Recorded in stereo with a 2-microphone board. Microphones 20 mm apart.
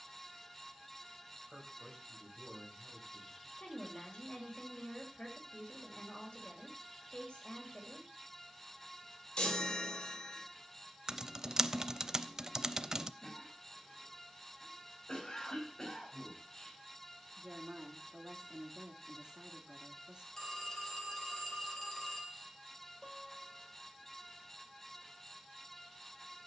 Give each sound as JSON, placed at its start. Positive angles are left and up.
{"t": 1.5, "sound": "a man speaking", "side_deg": 35, "distance_m": 4.5}
{"t": 3.6, "sound": "a woman speaking", "side_deg": 75, "distance_m": 3.5}
{"t": 9.4, "sound": "a chime", "side_deg": 60, "distance_m": 2.5}
{"t": 11.1, "sound": "typing on a keyboard", "side_deg": -35, "distance_m": 0.5}
{"t": 13.2, "sound": "a cough", "side_deg": 55, "distance_m": 3.5}
{"t": 17.4, "sound": "a woman speaking", "side_deg": -45, "distance_m": 1.7}
{"t": 20.4, "sound": "a phone ringing", "side_deg": 35, "distance_m": 2.5}
{"t": 23.0, "sound": "a guitar", "side_deg": 55, "distance_m": 7.0}